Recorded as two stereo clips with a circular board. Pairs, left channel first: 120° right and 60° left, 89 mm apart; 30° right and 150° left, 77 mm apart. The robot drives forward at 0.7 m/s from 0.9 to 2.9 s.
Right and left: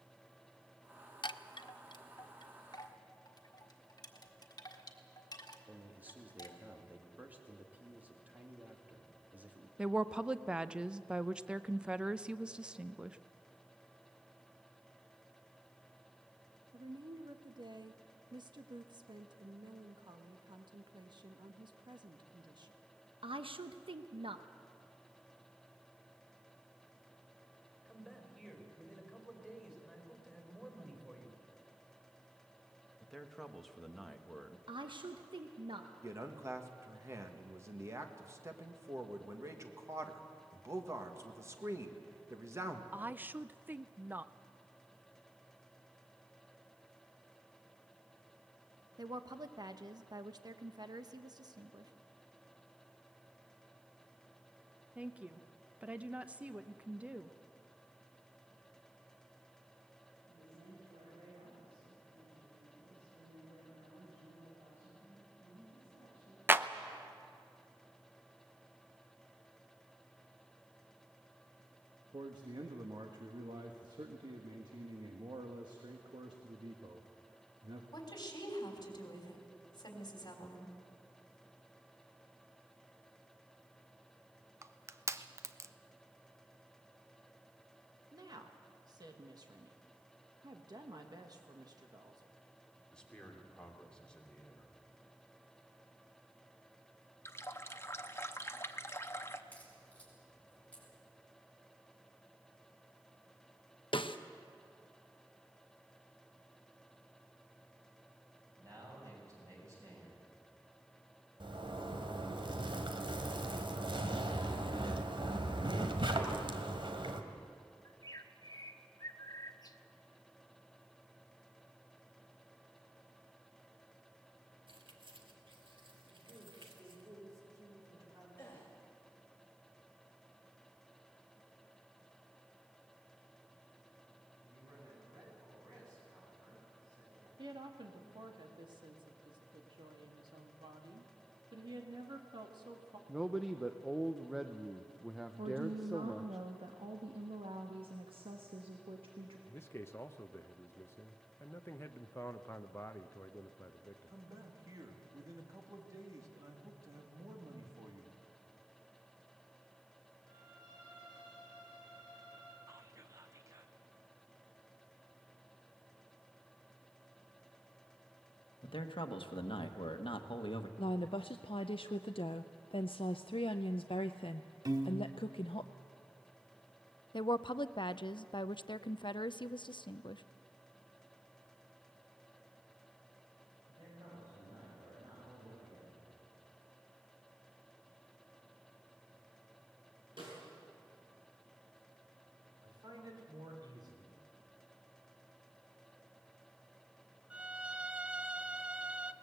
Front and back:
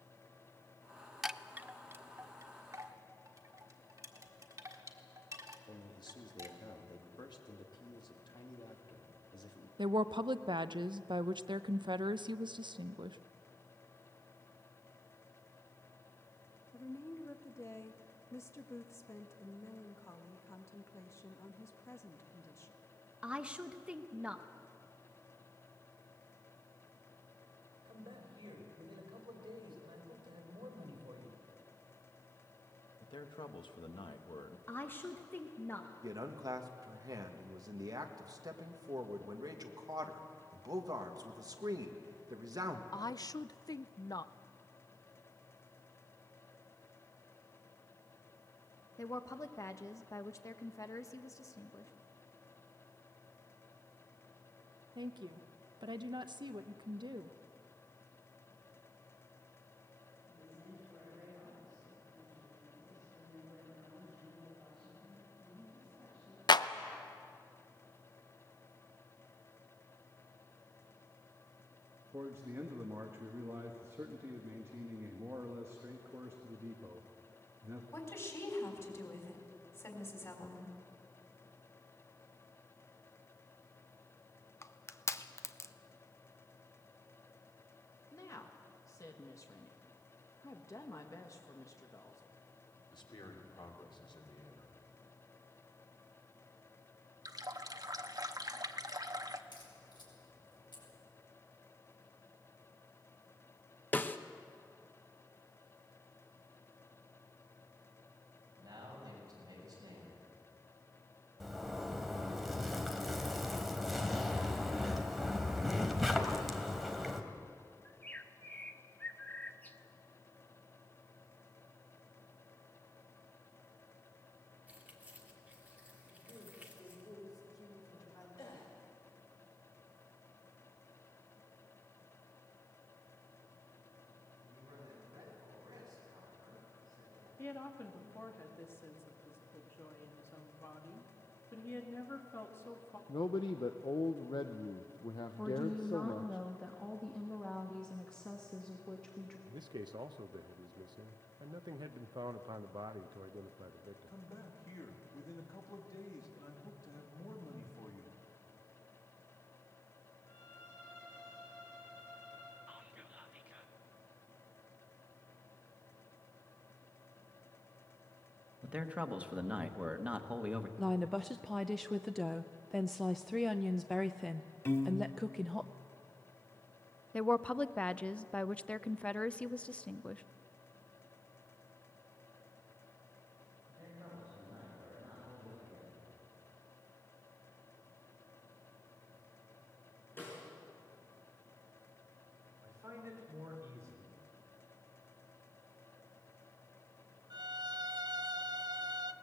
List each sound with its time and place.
1.2 s a chime: 125° right, 0.6 m; by 6.6 s 165° right, 1.5 m
5.7 s a man speaking: 10° right, 2 m
9.8 s a woman speaking: 140° left, 0.6 m
16.7 s a woman speaking: 25° left, 1.2 m
23.2 s a woman speaking: 75° left, 0.8 m
27.9 s a man speaking: 140° left, 4.5 m
33.0 s a man speaking: 35° right, 1.2 m
34.7 s a woman speaking: 30° left, 1.1 m
36.0 s a man speaking: 115° left, 1.6 m
42.9 s a woman speaking: 10° right, 0.5 m
49.0 s a woman speaking: 15° left, 1.1 m
55.0 s a woman speaking: 135° left, 0.9 m
60.3 s a woman speaking: 65° left, 7.5 m
66.5 s a clap: 10° right, 0.6 m
72.1 s a man speaking: 95° left, 1.4 m
77.9 s a woman speaking: 80° right, 3.5 m
84.6 s crushing: 10° left, 0.7 m
88.1 s a woman speaking: 15° left, 1.4 m
92.9 s a man speaking: 40° right, 3 m
97.2 s a running tap: straight behind, 0.9 m
99.5 s a crack: 50° right, 5 m
103.9 s a snare drum: 100° right, 0.8 m
108.6 s a man speaking: 110° left, 7 m
111.4 s a zipper: 60° left, 1.8 m
117.8 s a bird: 95° right, 0.9 m
124.7 s keys jangling: 80° left, 2.5 m
126.1 s a man speaking: 10° left, 5.5 m
128.4 s a gasp: 55° right, 4.5 m
134.4 s a man speaking: 110° left, 8 m
137.4 s a woman speaking: 25° left, 2 m
143.1 s a man speaking: 30° right, 0.7 m
145.4 s a woman speaking: 50° left, 1.2 m
149.5 s a man speaking: 175° left, 0.6 m
154.1 s a man speaking: 10° left, 2.5 m
160.3 s a violin: 20° left, 7 m
162.7 s whispering: 90° left, 0.7 m
168.6 s a man speaking: 135° right, 1.2 m
170.8 s a woman speaking: 120° right, 0.5 m
174.7 s a piano: 25° left, 1.2 m
177.1 s a woman speaking: 105° right, 0.5 m
183.7 s a man speaking: 90° left, 7.5 m
190.2 s a snare drum: 35° left, 6.5 m
192.6 s a man speaking: 95° left, 3.5 m
197.3 s a violin: 135° left, 0.5 m